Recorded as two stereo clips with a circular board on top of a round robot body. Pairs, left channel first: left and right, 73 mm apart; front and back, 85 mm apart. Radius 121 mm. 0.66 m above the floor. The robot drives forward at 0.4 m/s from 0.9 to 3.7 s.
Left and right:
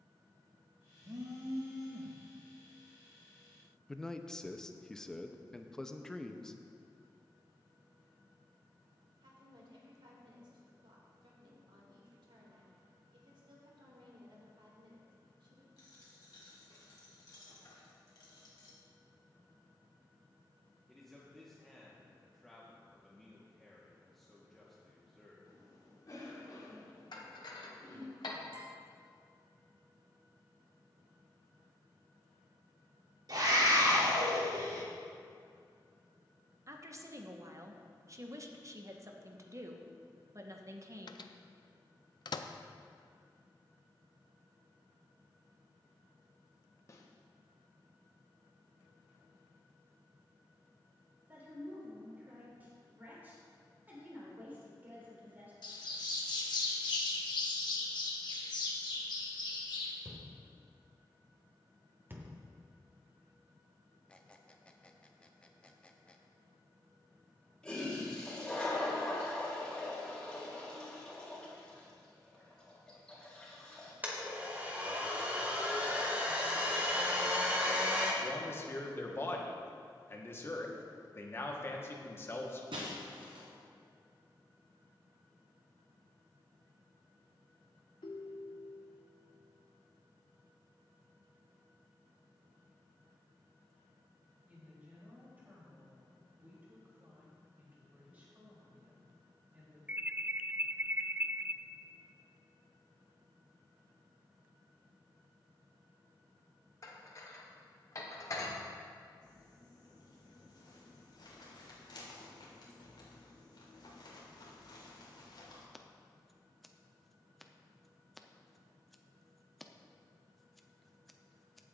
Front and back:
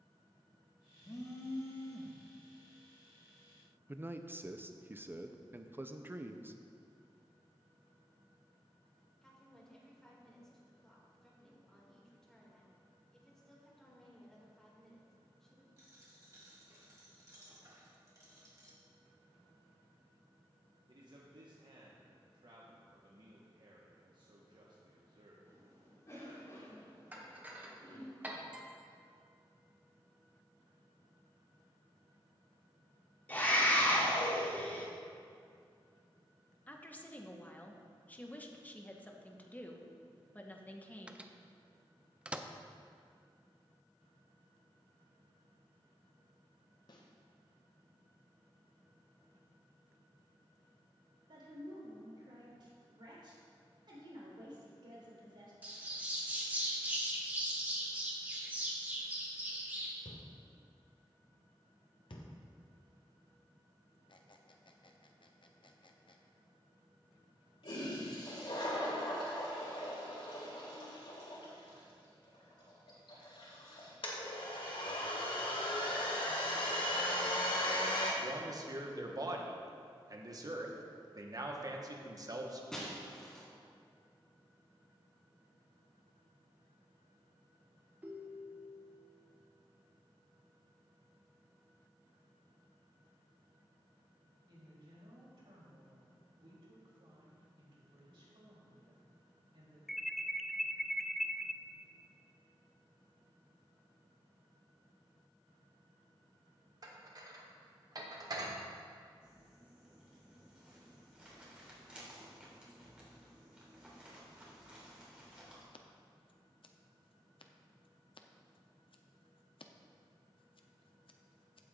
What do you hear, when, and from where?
1.0 s a phone buzzing: 50° right, 1.8 m; by 2.2 s 65° right, 1.5 m
3.9 s a man speaking: 165° left, 0.7 m
9.2 s a woman speaking: 85° right, 2.5 m
15.8 s a dropped coin: 125° left, 2.5 m
20.9 s a man speaking: 175° left, 1.3 m
25.4 s a cough: 55° left, 3 m
27.1 s dishes clattering: 110° left, 1.3 m
28.5 s a guitar: 100° right, 0.9 m
33.3 s a scream: 70° right, 3 m
36.7 s a woman speaking: 65° right, 1.2 m
41.1 s a microwave: 105° left, 0.6 m
46.9 s a snare drum: 40° left, 0.8 m
51.3 s a woman speaking: 155° right, 4 m
55.6 s a bird: 110° left, 1.7 m
60.0 s a thud: 25° right, 0.9 m
64.1 s a squeak: 15° left, 0.8 m
67.6 s a toilet flushing: 10° left, 3.5 m
74.0 s a blender: 20° right, 1.6 m
78.2 s a man speaking: 145° left, 1.3 m
82.7 s breaking glass: 85° right, 1.6 m
88.0 s a ringtone: 110° left, 1.4 m
94.5 s a woman speaking: 160° right, 3.5 m
99.9 s an alarm: 95° right, 0.6 m
106.8 s dishes clattering: 140° left, 1.3 m
109.2 s crumpling: 105° left, 3.5 m
115.7 s scissors: straight ahead, 0.8 m